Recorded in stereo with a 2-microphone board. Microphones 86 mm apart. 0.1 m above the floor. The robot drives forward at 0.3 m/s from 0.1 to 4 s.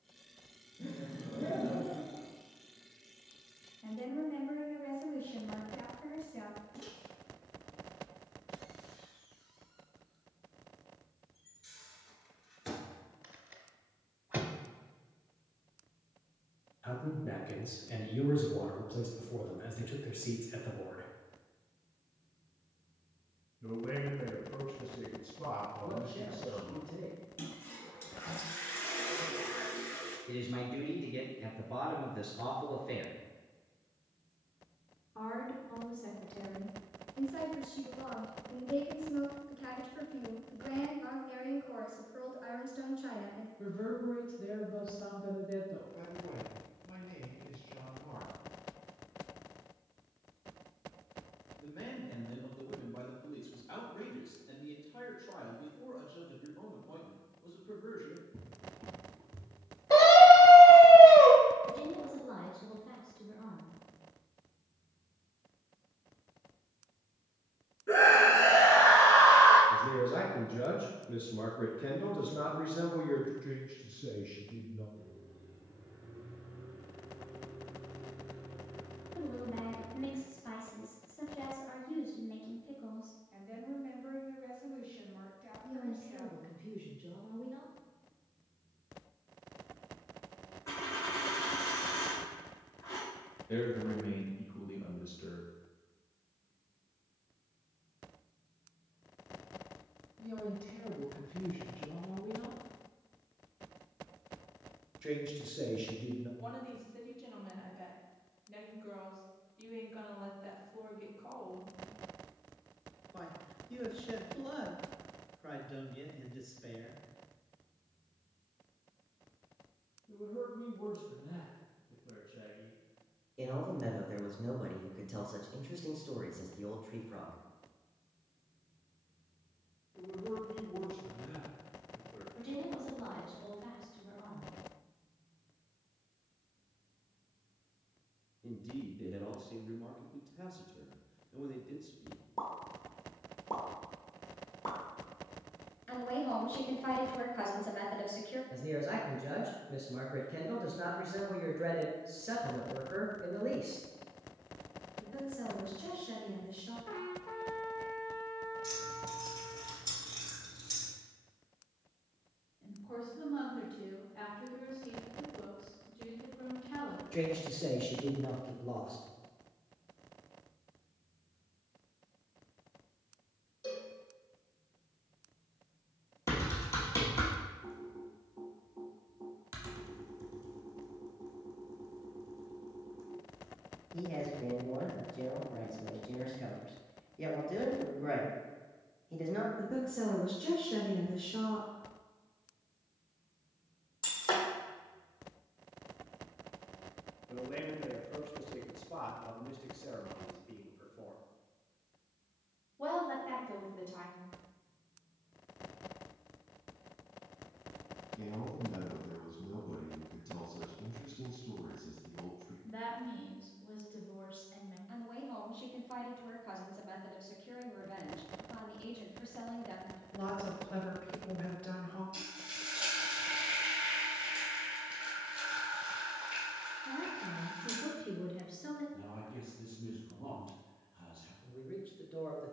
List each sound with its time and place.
0.8 s laughter: 20° left (ahead or behind), 1.7 m; by 2.3 s 25° left (ahead or behind), 1.6 m
3.8 s a woman speaking: 25° left (ahead or behind), 1.4 m
6.8 s a microwave: centre (ahead or behind), 1.2 m
13.2 s a rattle: 25° right (ahead or behind), 0.5 m
16.8 s a man speaking: 25° left (ahead or behind), 1.4 m
23.6 s a man speaking: 20° right (ahead or behind), 1.6 m
25.8 s a man speaking: 15° left (ahead or behind), 1.3 m
27.4 s a toilet flushing: 30° left (ahead or behind), 0.9 m
30.3 s a man speaking: 10° left (ahead or behind), 1.5 m
35.1 s a woman speaking: 15° left (ahead or behind), 1.2 m
37.2 s a woman speaking: 10° right (ahead or behind), 1.2 m
43.6 s a woman speaking: 15° left (ahead or behind), 1.1 m
45.9 s a man speaking: 45° left (ahead or behind), 1.8 m
51.6 s a man speaking: 45° left (ahead or behind), 1.6 m
58.3 s a cupboard door: 30° right (ahead or behind), 0.7 m
59.9 s a scream: 40° left (ahead or behind), 1.5 m
61.7 s a woman speaking: 10° left (ahead or behind), 1.2 m
67.9 s a scream: 35° left (ahead or behind), 1.6 m
69.7 s a man speaking: 25° left (ahead or behind), 1.4 m
73.4 s a man speaking: 15° right (ahead or behind), 1.8 m
75.0 s a microwave: 20° right (ahead or behind), 1.1 m
79.2 s a woman speaking: 30° left (ahead or behind), 1.6 m
83.3 s a woman speaking: 15° right (ahead or behind), 1.3 m
85.6 s a woman speaking: 20° right (ahead or behind), 1.8 m
90.7 s a dropped coin: 35° left (ahead or behind), 1.8 m
93.5 s a man speaking: 30° left (ahead or behind), 1.3 m
100.2 s a woman speaking: 15° left (ahead or behind), 1.1 m
105.0 s a man speaking: 10° right (ahead or behind), 1.2 m
106.4 s a woman speaking: centre (ahead or behind), 2.0 m
113.1 s a man speaking: 5° right (ahead or behind), 1.1 m
120.1 s a man speaking: 55° left (ahead or behind), 1.7 m
123.4 s a man speaking: 5° left (ahead or behind), 1.5 m
129.9 s a man speaking: 5° left (ahead or behind), 1.9 m
132.3 s a woman speaking: 10° right (ahead or behind), 1.9 m
138.4 s a man speaking: 5° right (ahead or behind), 1.3 m
142.4 s a pop: 50° left (ahead or behind), 0.9 m
145.9 s a woman speaking: 25° left (ahead or behind), 1.3 m
148.5 s a man speaking: 25° right (ahead or behind), 1.4 m
155.0 s a woman speaking: 20° right (ahead or behind), 1.3 m
156.9 s a trumpet: 45° left (ahead or behind), 0.6 m
158.6 s keys jangling: 50° left (ahead or behind), 1.5 m
162.6 s a woman speaking: 15° left (ahead or behind), 1.3 m
167.1 s a man speaking: 10° left (ahead or behind), 1.7 m
173.6 s a cowbell: 60° left (ahead or behind), 1.3 m
176.3 s typing on a keyboard: 35° left (ahead or behind), 1.3 m
177.6 s typing on a keyboard: 30° right (ahead or behind), 1.1 m
183.9 s a man speaking: 5° left (ahead or behind), 1.7 m
189.6 s a woman speaking: 5° left (ahead or behind), 1.2 m
194.0 s breaking glass: 65° left (ahead or behind), 1.4 m
197.3 s a man speaking: centre (ahead or behind), 1.6 m
202.8 s a woman speaking: 25° left (ahead or behind), 1.8 m
208.2 s a man speaking: 50° left (ahead or behind), 1.9 m
212.6 s a woman speaking: 25° left (ahead or behind), 1.2 m
214.9 s a woman speaking: 20° left (ahead or behind), 1.8 m
220.1 s a woman speaking: 20° left (ahead or behind), 1.2 m
222.1 s frying: 15° right (ahead or behind), 1.0 m
226.8 s a woman speaking: 10° left (ahead or behind), 1.4 m
228.9 s a man speaking: 45° left (ahead or behind), 1.6 m
231.4 s a man speaking: 20° left (ahead or behind), 1.4 m